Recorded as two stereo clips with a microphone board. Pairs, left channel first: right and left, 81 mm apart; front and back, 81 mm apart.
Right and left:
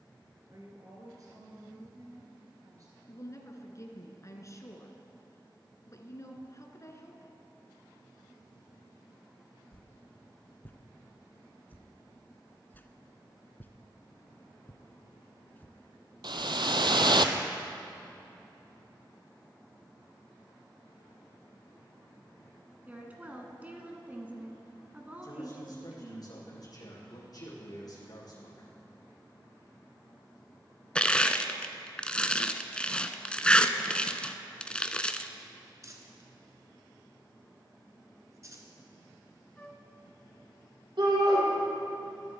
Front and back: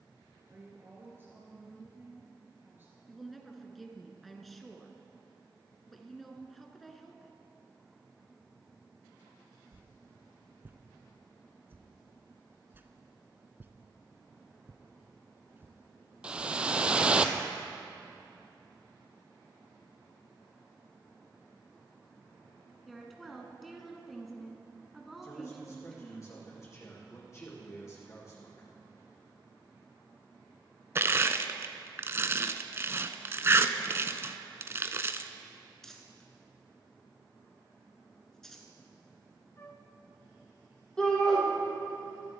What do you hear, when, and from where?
0.5 s a woman speaking: 125° left, 2.5 m
3.1 s a woman speaking: 90° right, 1.6 m
9.7 s a whoosh: 135° right, 0.8 m
16.2 s a whoosh: 105° left, 0.8 m
22.9 s a woman speaking: 90° left, 1.6 m
25.2 s a man speaking: 50° right, 5 m
30.9 s crushing: 155° right, 0.7 m
35.8 s crumpling: 85° left, 1.7 m
39.6 s a flute: 25° right, 1.5 m
41.0 s a shout: 80° left, 5 m